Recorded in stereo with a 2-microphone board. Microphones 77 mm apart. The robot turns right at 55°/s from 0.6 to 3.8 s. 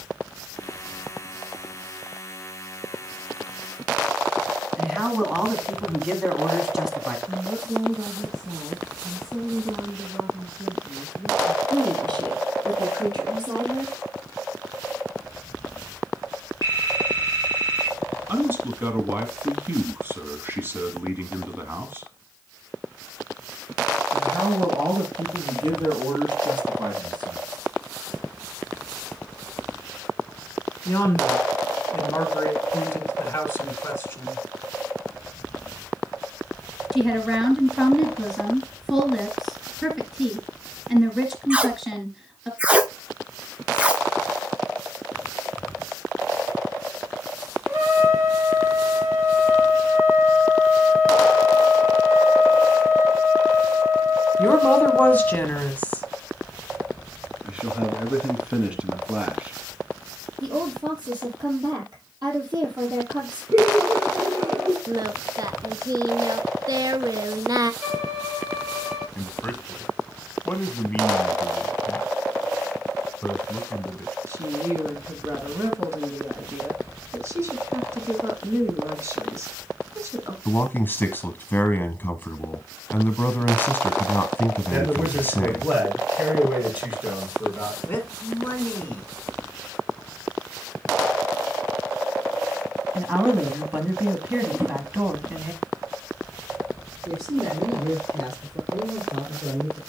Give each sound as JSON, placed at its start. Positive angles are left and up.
{"t": 4.8, "sound": "a man speaking", "side_deg": -10, "distance_m": 1.8}
{"t": 7.3, "sound": "a woman speaking", "side_deg": -40, "distance_m": 1.6}
{"t": 11.7, "sound": "a woman speaking", "side_deg": -70, "distance_m": 4.0}
{"t": 16.6, "sound": "a phone ringing", "side_deg": -50, "distance_m": 4.0}
{"t": 18.3, "sound": "a man speaking", "side_deg": -30, "distance_m": 1.6}
{"t": 24.1, "sound": "a man speaking", "side_deg": -70, "distance_m": 4.0}
{"t": 30.9, "sound": "a man speaking", "side_deg": 30, "distance_m": 1.7}
{"t": 36.9, "sound": "a woman speaking", "side_deg": -5, "distance_m": 3.0}
{"t": 41.5, "sound": "tape being pulled", "side_deg": -15, "distance_m": 0.5}
{"t": 47.7, "sound": "a trumpet", "side_deg": -30, "distance_m": 1.5}
{"t": 54.4, "sound": "a woman speaking", "side_deg": 20, "distance_m": 1.0}
{"t": 57.4, "sound": "a man speaking", "side_deg": -15, "distance_m": 1.6}
{"t": 60.4, "sound": "a woman speaking", "side_deg": -65, "distance_m": 5.5}
{"t": 63.5, "sound": "laughter", "side_deg": -60, "distance_m": 4.5}
{"t": 64.9, "sound": "singing", "side_deg": -55, "distance_m": 0.6}
{"t": 67.8, "sound": "a violin", "side_deg": -55, "distance_m": 5.5}
{"t": 69.2, "sound": "a man speaking", "side_deg": 20, "distance_m": 1.1}
{"t": 74.3, "sound": "a woman speaking", "side_deg": -40, "distance_m": 1.8}
{"t": 80.5, "sound": "a man speaking", "side_deg": 25, "distance_m": 1.2}
{"t": 84.7, "sound": "a man speaking", "side_deg": -20, "distance_m": 4.0}
{"t": 87.9, "sound": "a man speaking", "side_deg": 25, "distance_m": 1.8}
{"t": 93.0, "sound": "a woman speaking", "side_deg": -25, "distance_m": 1.4}
{"t": 94.5, "sound": "a drawer", "side_deg": -40, "distance_m": 4.5}
{"t": 97.0, "sound": "a man speaking", "side_deg": -50, "distance_m": 4.0}